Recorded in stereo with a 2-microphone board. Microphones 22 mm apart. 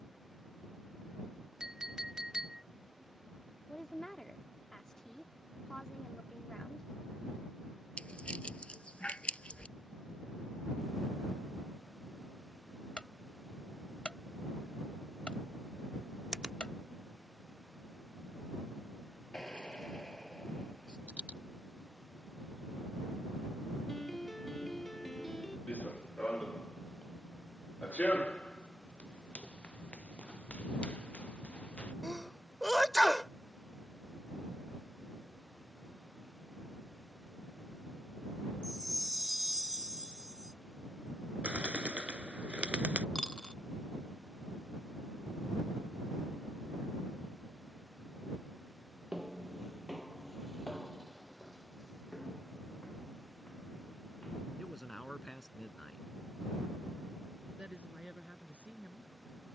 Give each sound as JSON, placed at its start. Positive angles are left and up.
{"t": 1.6, "sound": "a clink", "side_deg": -30}
{"t": 3.7, "sound": "a woman speaking", "side_deg": 25}
{"t": 8.0, "sound": "a rattle", "side_deg": 60}
{"t": 13.0, "sound": "a clunk", "side_deg": 50}
{"t": 16.3, "sound": "a finger snap", "side_deg": -40}
{"t": 19.3, "sound": "a drill", "side_deg": 40}
{"t": 21.1, "sound": "a dropped coin", "side_deg": -85}
{"t": 23.9, "sound": "a piano", "side_deg": 40}
{"t": 25.7, "sound": "running footsteps", "side_deg": 70}
{"t": 32.0, "sound": "a sneeze", "side_deg": 20}
{"t": 38.6, "sound": "a chime", "side_deg": -45}
{"t": 41.4, "sound": "a bird", "side_deg": -80}
{"t": 43.1, "sound": "a dropped coin", "side_deg": 40}
{"t": 49.1, "sound": "footsteps", "side_deg": -55}
{"t": 54.6, "sound": "a man speaking", "side_deg": 35}
{"t": 57.6, "sound": "a woman speaking", "side_deg": -70}